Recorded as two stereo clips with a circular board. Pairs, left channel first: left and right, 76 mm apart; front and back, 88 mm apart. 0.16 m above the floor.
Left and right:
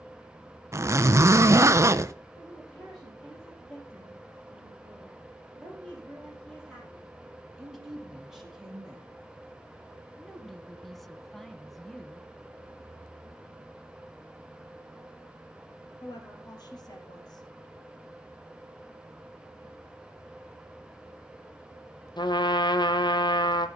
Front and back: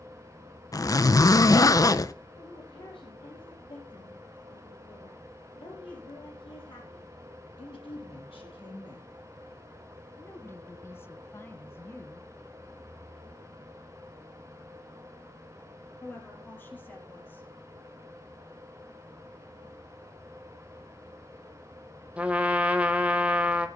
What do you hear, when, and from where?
0.7 s a zipper: 45° right, 0.6 m
2.4 s a woman speaking: straight ahead, 5 m
7.6 s a woman speaking: 5° right, 5.5 m
10.2 s a woman speaking: 5° left, 1.2 m
16.0 s a woman speaking: 65° left, 3.5 m
22.2 s a trumpet: 105° left, 0.8 m